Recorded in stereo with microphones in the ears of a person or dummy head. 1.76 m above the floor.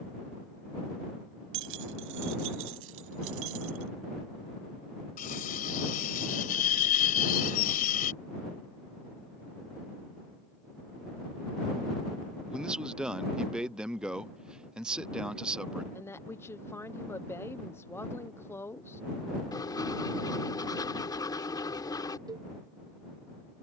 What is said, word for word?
When this was done, he bade them go and sit down to supper. And that we should find him a babe in swaddling clothes?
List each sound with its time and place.
1.5 s keys jangling: 65° right (ahead or behind); by 3.9 s 75° right (ahead or behind)
5.2 s cutlery clinking: 45° left (ahead or behind)
12.5 s a man speaking: 5° right (ahead or behind)
15.9 s a woman speaking: 10° left (ahead or behind)
19.5 s writing: 20° left (ahead or behind)
22.3 s a cowbell: 25° right (ahead or behind)